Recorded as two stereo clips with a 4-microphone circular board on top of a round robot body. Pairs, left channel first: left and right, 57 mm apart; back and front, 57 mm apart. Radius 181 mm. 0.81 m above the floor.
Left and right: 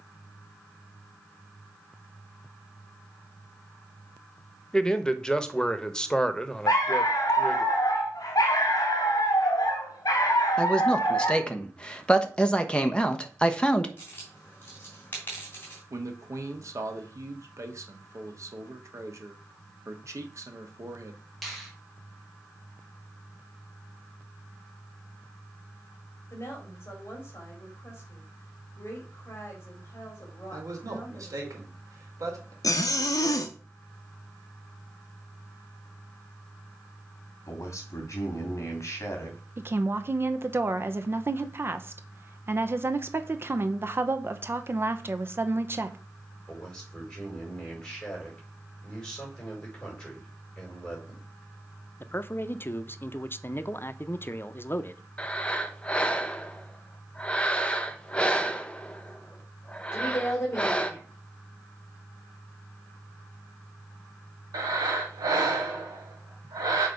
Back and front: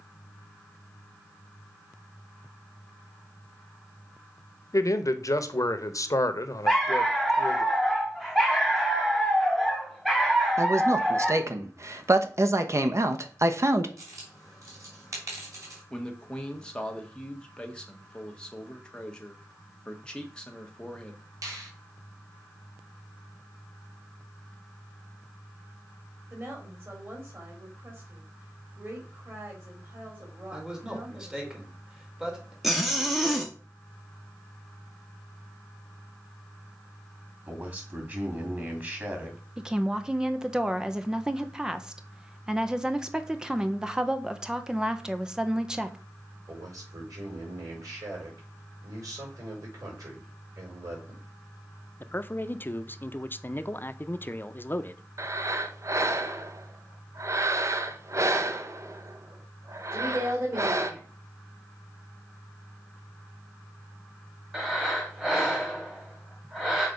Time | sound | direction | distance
4.7 | a man speaking | 165° left | 1.0 m
6.7 | a dog barking | 85° left | 0.7 m
10.6 | a man speaking | 20° left | 1.2 m
14.0 | a dropped coin | 35° left | 3 m
15.9 | a man speaking | 105° right | 1.6 m
21.4 | a finger snap | 5° left | 2.5 m
26.3 | a woman speaking | 45° left | 3.5 m
30.5 | a man speaking | 75° right | 3 m
32.6 | a zipper | 85° left | 0.6 m
37.5 | a man speaking | 55° left | 2.5 m
39.6 | a woman speaking | 75° right | 1.1 m
46.5 | a man speaking | 15° left | 5 m
52.0 | a man speaking | 130° left | 0.7 m
55.2 | breathing | 20° left | 1.0 m
59.9 | a woman speaking | 35° left | 4 m
64.5 | breathing | 85° right | 1.1 m